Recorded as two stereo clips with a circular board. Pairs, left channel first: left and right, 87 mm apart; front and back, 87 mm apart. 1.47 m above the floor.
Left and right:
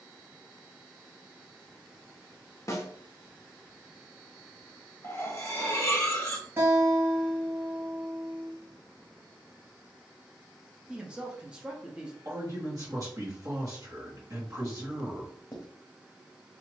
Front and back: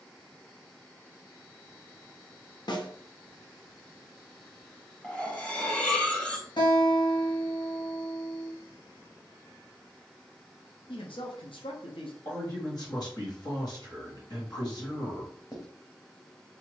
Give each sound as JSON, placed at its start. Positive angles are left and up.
{"t": 2.7, "sound": "a snare drum", "azimuth_deg": 35, "distance_m": 0.6}
{"t": 5.0, "sound": "cutlery clinking", "azimuth_deg": 65, "distance_m": 0.9}
{"t": 6.6, "sound": "a guitar", "azimuth_deg": -30, "distance_m": 1.0}
{"t": 10.9, "sound": "a man speaking", "azimuth_deg": -10, "distance_m": 0.7}
{"t": 12.2, "sound": "a man speaking", "azimuth_deg": -40, "distance_m": 1.4}
{"t": 15.5, "sound": "writing", "azimuth_deg": 45, "distance_m": 0.7}